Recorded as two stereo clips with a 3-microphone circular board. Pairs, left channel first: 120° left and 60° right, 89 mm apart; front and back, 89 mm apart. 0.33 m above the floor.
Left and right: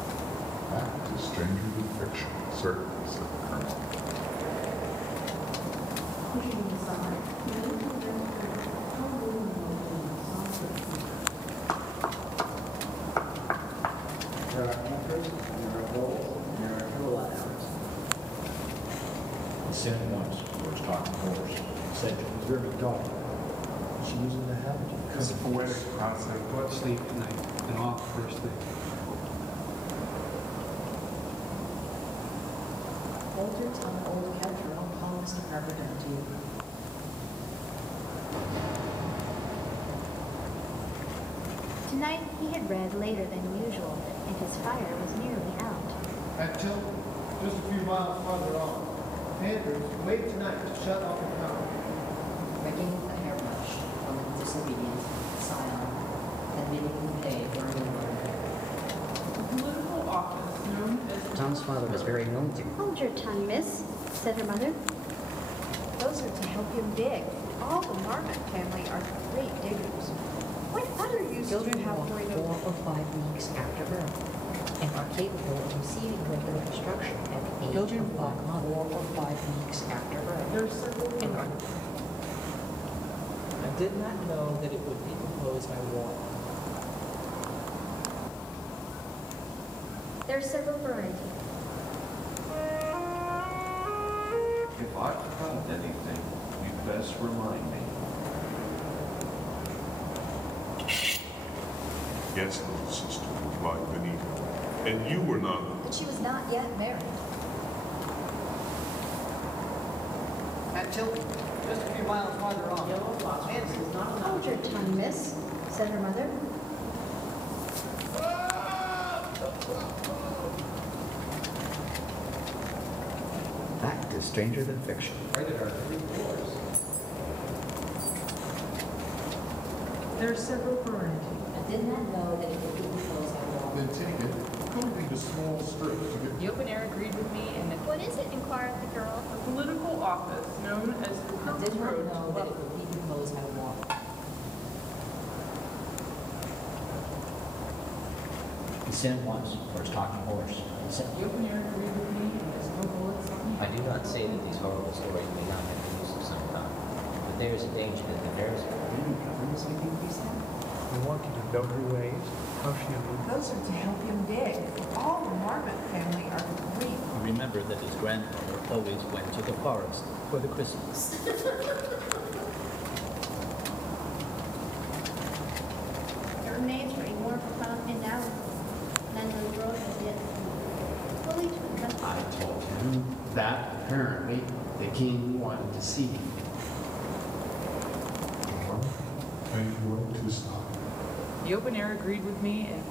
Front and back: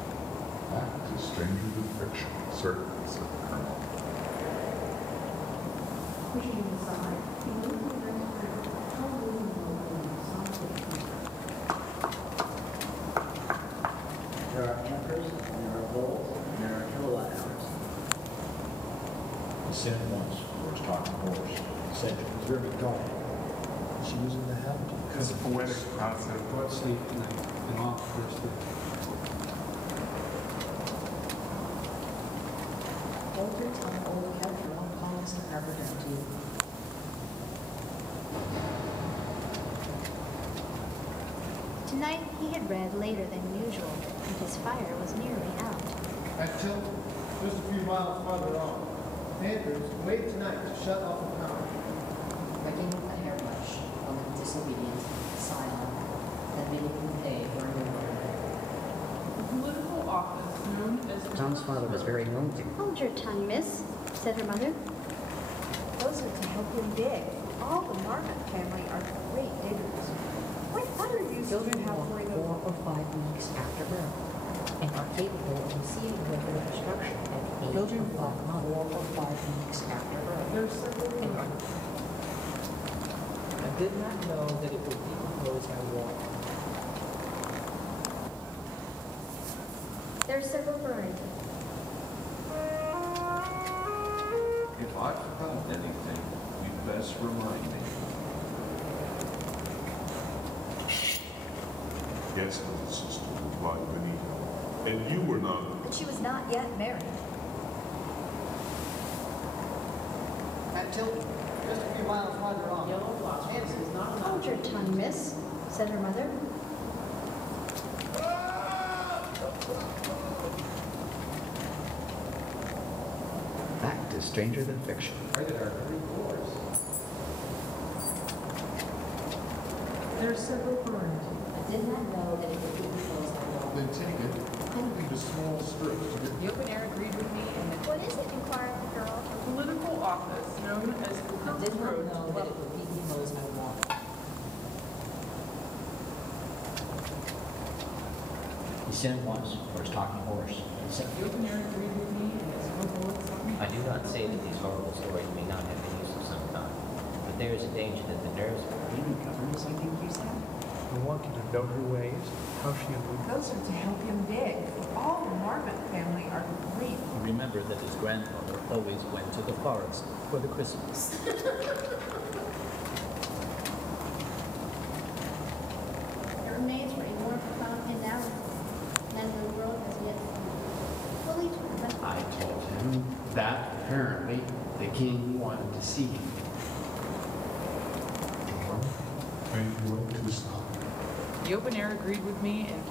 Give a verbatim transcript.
That is a stranger than fiction, certainly, said the Colonel. Pushing aside, he looked at them probably there are anchors, there are holes, and there are kilowatt hours. He said once, we were talking horse. He said, "Where are we going?" She was in the helm. Because of poetic concept. Go to sleep tonight and off first thing. Hold your tongue, old cat, your own calls to harbor down to you. Tonight he had read later than usual, and his fire was nearly out. At Tilton, just a few miles farther on, Andrews waited tonight to shut off the power. Making a hairbrush on the disobedient, silent, and meeting the day for a new one. The political office known as... Tom's father was very lonely. Hold your tongue, miss, said her mother. Those are to help him dig. All the Marmot family are great diggers. What other use children have four or five weeks after birth and are capable of receiving regular instruction at the age children of five months. Four or five weeks after birth and are I did not know that it would be imposed by war. There are several burned. If I've forgotten anything, you'd best remind me. Yes, little sister, replied Benita. And you were not. But she was not yet married. At Tilton, just a few miles farther on. Yellow blossom. Is not hold your tongue, miss, said her mother. Fact is stranger than fiction. Rated our three floors. There are several burned. I did not know that it would be closed by law. Then take it. Probably the small strip. The open air agreed with me, and the what is it? Inquired the girl. A political office known as the I did not know that it would be closed by law. He said once, for his talking horse. He said, the open air agreed with me, and there's no bullets on me. I do not say that these horrible stories may not have been used of some time, but there is a danger that the nerves of the human governments may be increasing. I wanted to know her ways, how she moved. Those are to help him dig. All the Marmot family are great. He remembered that his grandmother always went to the forest for the Christmas. Her names were more profound in now than the world has yet fully to invest. I told him that apparently the king wanted to see him. And he went to stop. The open air agreed with me, and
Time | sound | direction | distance
0.7 | a man speaking | 25° left | 2.5 m
6.3 | a woman speaking | 70° left | 3.5 m
11.7 | knocking | 150° left | 1.3 m
14.5 | a man speaking | 75° left | 3.5 m
19.7 | a man speaking | 5° right | 4 m
22.3 | a man speaking | 10° right | 2.5 m
25.1 | a man speaking | 60° right | 1.9 m
26.5 | a man speaking | 15° left | 2.5 m
33.4 | a woman speaking | 20° right | 5 m
38.3 | an explosion | 30° right | 4.5 m
41.9 | a woman speaking | 100° left | 0.9 m
46.4 | a man speaking | 55° left | 6.5 m
52.6 | a man speaking | 50° left | 6 m
59.4 | a woman speaking | 5° left | 5 m
61.4 | a man speaking | 135° right | 1.0 m
62.8 | a woman speaking | 40° right | 1.0 m
66.0 | a woman speaking | 140° right | 1.4 m
71.5 | a woman speaking | 140° right | 1.0 m
77.7 | a woman speaking | 140° right | 1.7 m
80.5 | a woman speaking | 55° left | 2 m
83.6 | a woman speaking | 140° right | 1.0 m
90.3 | a woman speaking | 135° right | 1.6 m
92.5 | a flute | 140° right | 0.7 m
94.8 | a man speaking | 10° left | 3 m
100.8 | cutlery clinking | 30° left | 0.8 m
102.3 | a man speaking | 150° right | 2.0 m
105.8 | a woman speaking | 60° right | 1.4 m
110.7 | a man speaking | 170° right | 2.5 m
112.8 | a woman speaking | 20° left | 5.5 m
114.2 | a woman speaking | 30° right | 1.9 m
118.1 | crying | 50° left | 1.8 m
123.8 | a man speaking | 135° left | 1.2 m
125.2 | a man speaking | 45° left | 3 m
126.7 | keys jangling | 20° left | 3.5 m
130.2 | a woman speaking | 175° left | 2 m
131.5 | a woman speaking | 45° left | 6 m
133.7 | a man speaking | straight ahead | 2.5 m
136.4 | a woman speaking | 45° left | 1.6 m
137.9 | a woman speaking | 35° left | 1.1 m
139.3 | a woman speaking | 125° right | 1.7 m
141.4 | a woman speaking | 5° right | 2.5 m
143.9 | tapping | 45° right | 0.6 m
148.9 | a man speaking | 70° left | 3 m
151.1 | a woman speaking | 40° right | 3.5 m
153.6 | a man speaking | 125° left | 1.4 m
158.8 | a woman speaking | 85° right | 1.6 m
160.9 | a man speaking | 105° right | 1.2 m
163.3 | a woman speaking | 60° left | 2.0 m
167.1 | a man speaking | 165° left | 1.0 m
170.9 | a giggle | 80° left | 3.5 m
176.4 | a woman speaking | 20° left | 2.5 m
182.0 | a man speaking | 65° left | 3 m
188.5 | a man speaking | 95° left | 4 m
191.4 | a woman speaking | 105° left | 0.8 m